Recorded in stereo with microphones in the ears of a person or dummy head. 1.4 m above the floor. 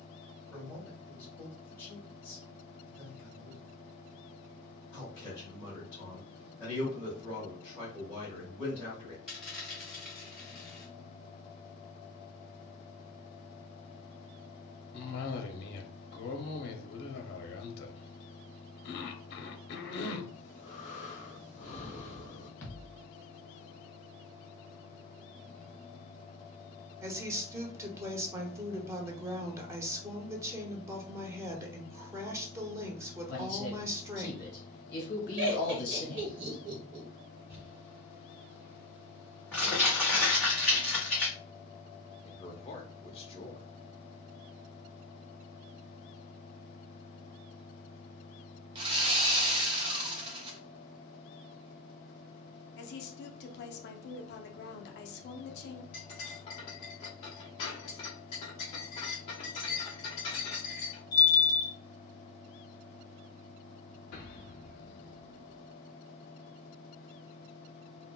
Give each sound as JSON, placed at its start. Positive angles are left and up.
{"t": 0.5, "sound": "a man speaking", "side_deg": 10, "distance_m": 1.6}
{"t": 4.9, "sound": "a man speaking", "side_deg": 15, "distance_m": 1.6}
{"t": 9.3, "sound": "a dropped coin", "side_deg": 0, "distance_m": 0.9}
{"t": 14.9, "sound": "a cough", "side_deg": 60, "distance_m": 0.6}
{"t": 20.3, "sound": "breathing", "side_deg": 35, "distance_m": 1.3}
{"t": 22.6, "sound": "a thud", "side_deg": 15, "distance_m": 0.8}
{"t": 27.0, "sound": "a woman speaking", "side_deg": -15, "distance_m": 0.8}
{"t": 33.3, "sound": "a man speaking", "side_deg": 50, "distance_m": 2.0}
{"t": 35.4, "sound": "laughter", "side_deg": -60, "distance_m": 1.0}
{"t": 37.5, "sound": "crumpling", "side_deg": 10, "distance_m": 1.2}
{"t": 42.2, "sound": "a man speaking", "side_deg": 30, "distance_m": 0.7}
{"t": 48.8, "sound": "sawing", "side_deg": -30, "distance_m": 0.7}
{"t": 52.8, "sound": "a woman speaking", "side_deg": 55, "distance_m": 0.6}
{"t": 55.9, "sound": "cutlery clinking", "side_deg": 20, "distance_m": 0.7}
{"t": 61.1, "sound": "a bell", "side_deg": 15, "distance_m": 1.9}
{"t": 64.1, "sound": "an explosion", "side_deg": 40, "distance_m": 0.6}